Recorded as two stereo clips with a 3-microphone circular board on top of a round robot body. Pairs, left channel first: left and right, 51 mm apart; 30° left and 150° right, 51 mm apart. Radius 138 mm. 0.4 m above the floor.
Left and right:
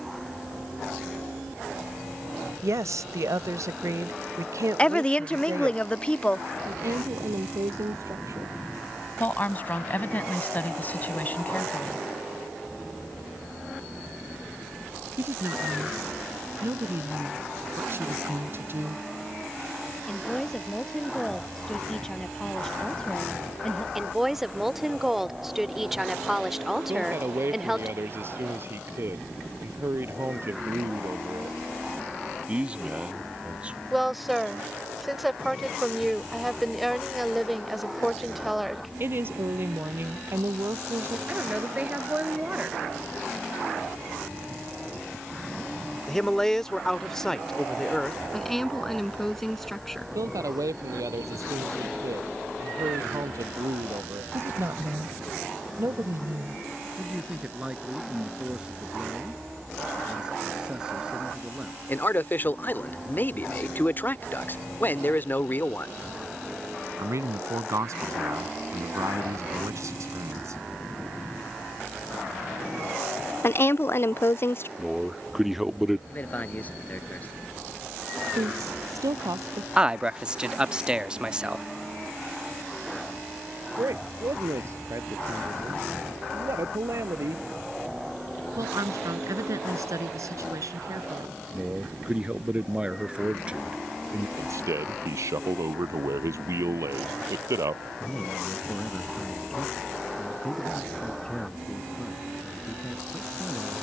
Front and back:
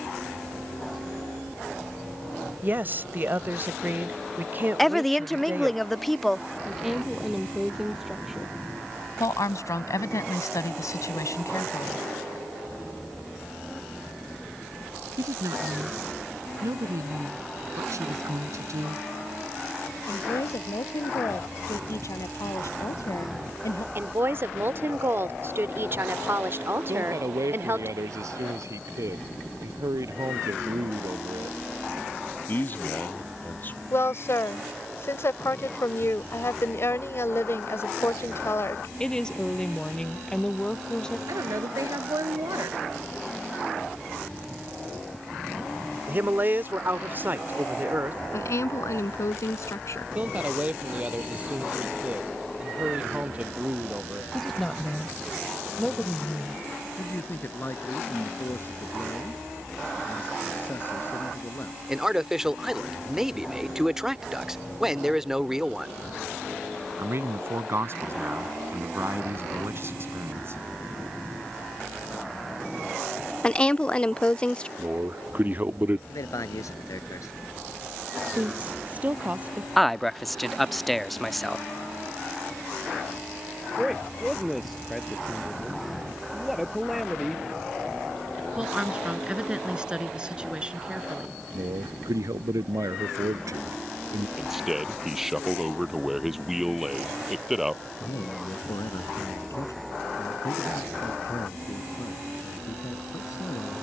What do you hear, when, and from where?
2.6 s a woman speaking: 100° right
4.8 s a woman speaking: 110° left
6.7 s a woman speaking: 65° right
9.2 s a woman speaking: 30° left
15.2 s a woman speaking: 135° right
20.1 s a woman speaking: 10° left
23.9 s a woman speaking: 175° right
26.9 s a man speaking: 135° right
32.5 s a man speaking: 20° right
33.9 s a woman speaking: 5° right
39.0 s a woman speaking: 45° right
41.3 s a woman speaking: 155° right
46.1 s a man speaking: 170° left
48.3 s a woman speaking: 5° left
50.1 s a man speaking: 90° right
54.3 s a woman speaking: 60° right
57.0 s a man speaking: 15° right
61.9 s a man speaking: 130° left
67.0 s a man speaking: 110° right
73.4 s a woman speaking: 95° left
74.8 s a man speaking: 175° right
76.1 s a man speaking: 30° left
78.3 s a woman speaking: 90° right
79.8 s a man speaking: 55° right
83.8 s a man speaking: 60° right
88.6 s a woman speaking: 80° right
91.5 s a man speaking: 160° right
94.4 s a man speaking: 65° right
98.0 s a man speaking: 15° left